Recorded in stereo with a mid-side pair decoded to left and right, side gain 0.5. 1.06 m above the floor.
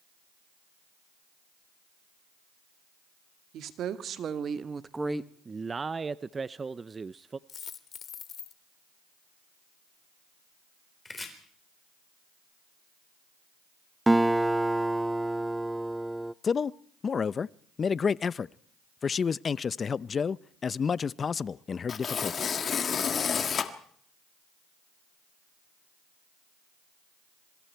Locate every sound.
3.5 s a woman speaking: 65° right, 2 m; by 5.3 s 10° left, 0.9 m
5.5 s a man speaking: 30° right, 0.5 m
7.5 s a dropped coin: 45° left, 1.6 m
11.1 s chopping: 20° left, 4 m
14.1 s a guitar: 10° right, 0.5 m
16.4 s a man speaking: 35° left, 0.5 m
21.9 s tearing paper: 40° left, 1.6 m